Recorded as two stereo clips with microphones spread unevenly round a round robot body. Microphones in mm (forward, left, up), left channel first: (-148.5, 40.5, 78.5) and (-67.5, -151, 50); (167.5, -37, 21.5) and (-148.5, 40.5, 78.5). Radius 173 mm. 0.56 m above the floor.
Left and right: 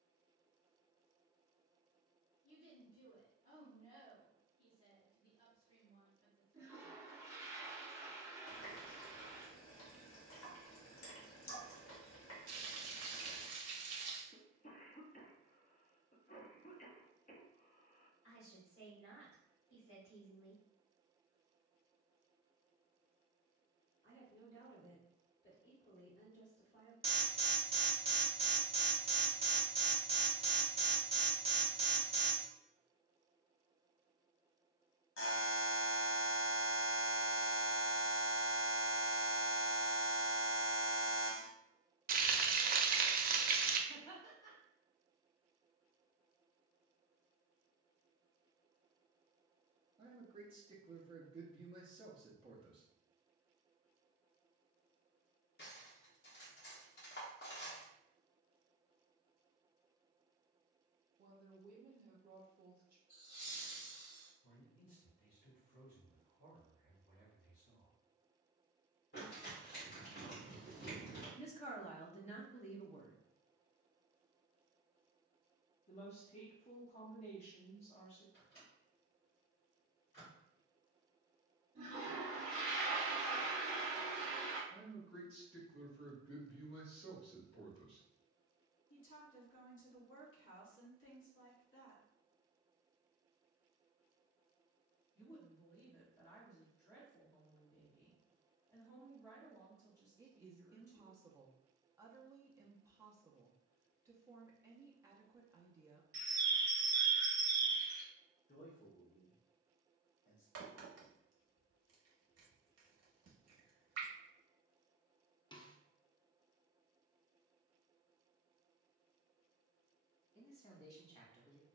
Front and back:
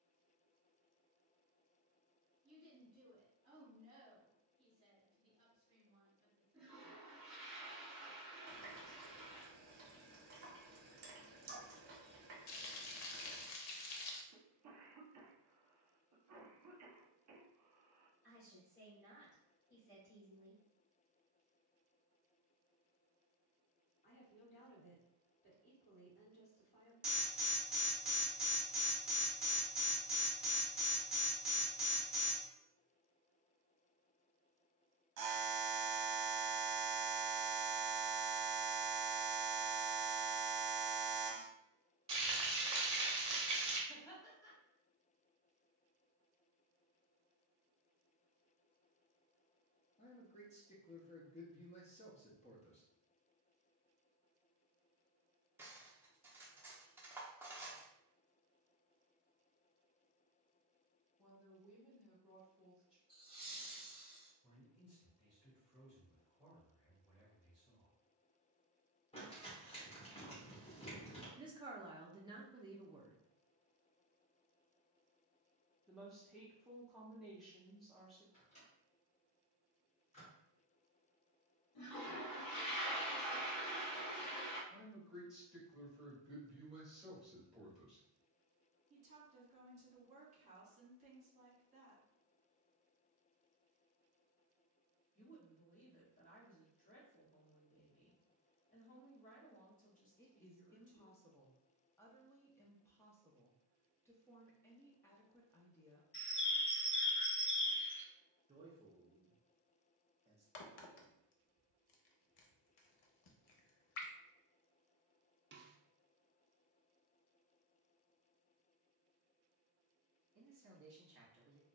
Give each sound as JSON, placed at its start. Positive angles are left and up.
{"t": 2.4, "sound": "a woman speaking", "azimuth_deg": 85, "distance_m": 1.7}
{"t": 6.5, "sound": "a toilet flushing", "azimuth_deg": -80, "distance_m": 1.0}
{"t": 8.5, "sound": "a running tap", "azimuth_deg": 115, "distance_m": 0.9}
{"t": 12.5, "sound": "frying", "azimuth_deg": -40, "distance_m": 0.5}
{"t": 14.3, "sound": "a cough", "azimuth_deg": 155, "distance_m": 0.9}
{"t": 18.2, "sound": "a woman speaking", "azimuth_deg": 70, "distance_m": 2.0}
{"t": 24.0, "sound": "a woman speaking", "azimuth_deg": 40, "distance_m": 1.8}
{"t": 27.0, "sound": "an alarm", "azimuth_deg": -95, "distance_m": 0.9}
{"t": 35.2, "sound": "a buzzer", "azimuth_deg": 130, "distance_m": 0.8}
{"t": 42.1, "sound": "frying", "azimuth_deg": -120, "distance_m": 0.6}
{"t": 43.9, "sound": "laughter", "azimuth_deg": 40, "distance_m": 1.1}
{"t": 50.0, "sound": "a man speaking", "azimuth_deg": -45, "distance_m": 0.7}
{"t": 55.6, "sound": "cutlery clinking", "azimuth_deg": 75, "distance_m": 0.7}
{"t": 61.2, "sound": "a woman speaking", "azimuth_deg": -100, "distance_m": 1.0}
{"t": 63.1, "sound": "laughter", "azimuth_deg": 85, "distance_m": 1.8}
{"t": 64.4, "sound": "a man speaking", "azimuth_deg": 75, "distance_m": 1.7}
{"t": 69.1, "sound": "crumpling", "azimuth_deg": 55, "distance_m": 1.8}
{"t": 71.4, "sound": "a woman speaking", "azimuth_deg": 85, "distance_m": 0.6}
{"t": 75.9, "sound": "a woman speaking", "azimuth_deg": 60, "distance_m": 0.7}
{"t": 78.3, "sound": "a microwave", "azimuth_deg": 50, "distance_m": 1.7}
{"t": 81.8, "sound": "a toilet flushing", "azimuth_deg": -10, "distance_m": 1.1}
{"t": 84.7, "sound": "a man speaking", "azimuth_deg": 75, "distance_m": 1.9}
{"t": 88.9, "sound": "a woman speaking", "azimuth_deg": 95, "distance_m": 1.6}
{"t": 95.2, "sound": "a woman speaking", "azimuth_deg": 30, "distance_m": 1.2}
{"t": 100.2, "sound": "a woman speaking", "azimuth_deg": -55, "distance_m": 0.6}
{"t": 106.1, "sound": "a bird", "azimuth_deg": -45, "distance_m": 0.6}
{"t": 108.5, "sound": "a man speaking", "azimuth_deg": 95, "distance_m": 0.8}
{"t": 110.5, "sound": "a crack", "azimuth_deg": -40, "distance_m": 0.5}
{"t": 115.5, "sound": "a snare drum", "azimuth_deg": 170, "distance_m": 0.5}
{"t": 120.3, "sound": "a man speaking", "azimuth_deg": 180, "distance_m": 1.2}